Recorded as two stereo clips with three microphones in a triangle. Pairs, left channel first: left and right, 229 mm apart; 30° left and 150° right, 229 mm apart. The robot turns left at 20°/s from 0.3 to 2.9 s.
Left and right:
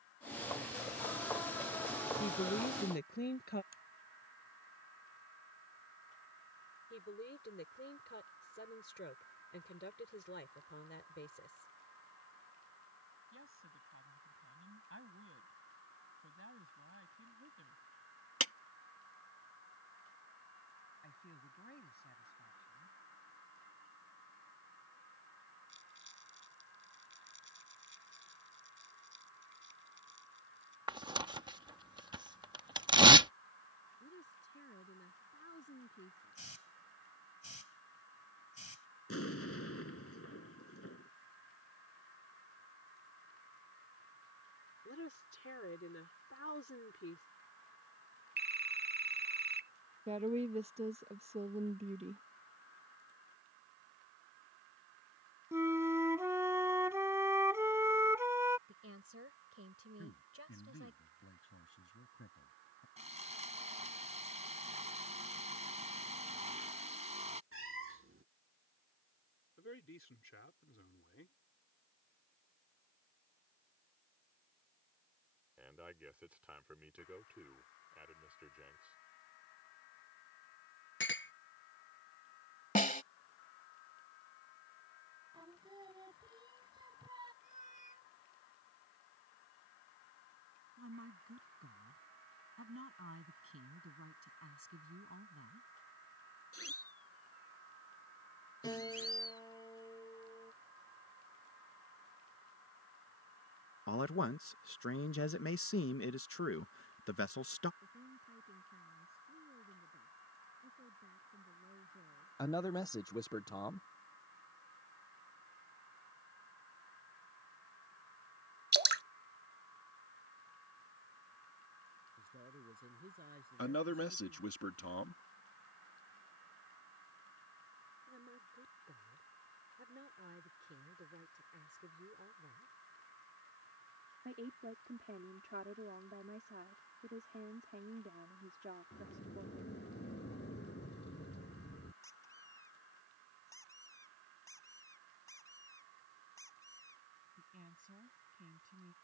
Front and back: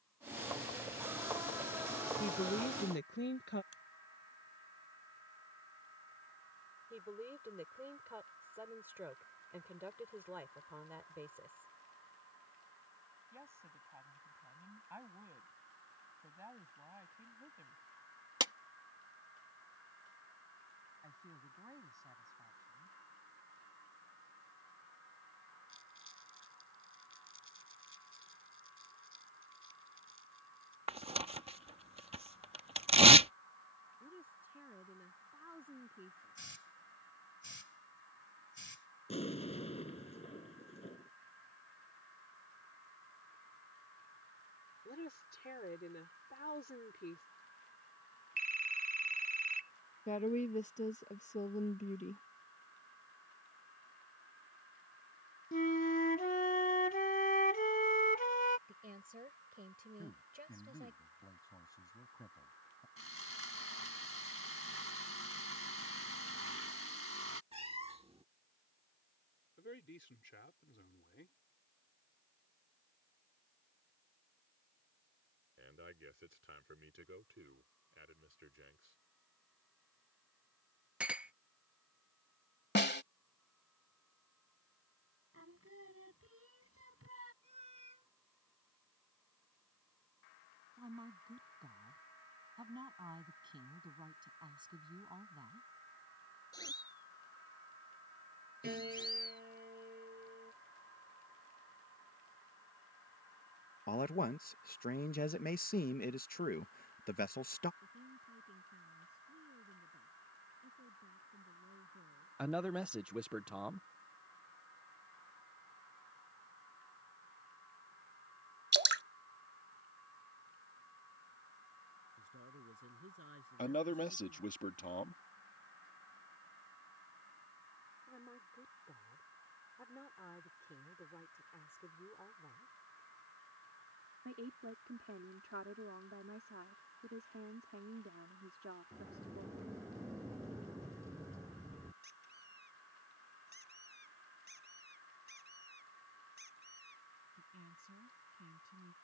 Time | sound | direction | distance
2.2 | a woman speaking | 70° left | ?
3.7 | a finger snap | 140° right | ?
6.9 | a woman speaking | 130° left | ?
13.3 | a woman speaking | 70° right | ?
18.4 | a clap | 75° right | ?
21.0 | a man speaking | 135° left | ?
25.7 | crumpling | 125° right | ?
30.9 | tearing paper | 135° right | ?
34.0 | a woman speaking | 130° left | ?
36.4 | a hiss | 40° left | ?
39.1 | an explosion | 95° left | ?
44.9 | a woman speaking | 75° left | ?
48.4 | a phone ringing | 110° right | ?
50.1 | a woman speaking | 30° right | ?
55.5 | a flute | 15° right | ?
58.7 | a woman speaking | 100° right | ?
60.0 | a man speaking | 105° left | ?
63.0 | sawing | 150° right | ?
67.5 | a cat meowing | 85° right | ?
69.6 | a man speaking | 65° left | ?
75.6 | a man speaking | 175° right | ?
81.0 | a clink | 125° left | ?
82.8 | a snare drum | 50° left | ?
85.3 | singing | 160° right | ?
87.4 | a cat meowing | 150° left | ?
90.8 | a woman speaking | 80° right | ?
96.5 | a siren | 105° left | ?
98.6 | a piano | 165° left | ?
103.9 | a man speaking | 75° left | ?
107.8 | a woman speaking | 135° right | ?
112.4 | a man speaking | 135° left | ?
118.7 | dripping | 120° right | ?
122.2 | a man speaking | 140° right | ?
123.6 | a man speaking | 85° left | ?
128.1 | a woman speaking | 50° right | ?
134.2 | a woman speaking | 135° right | ?
138.9 | a sliding door | 135° left | ?
142.0 | a squeak | 165° left | ?
147.4 | a woman speaking | 145° right | ?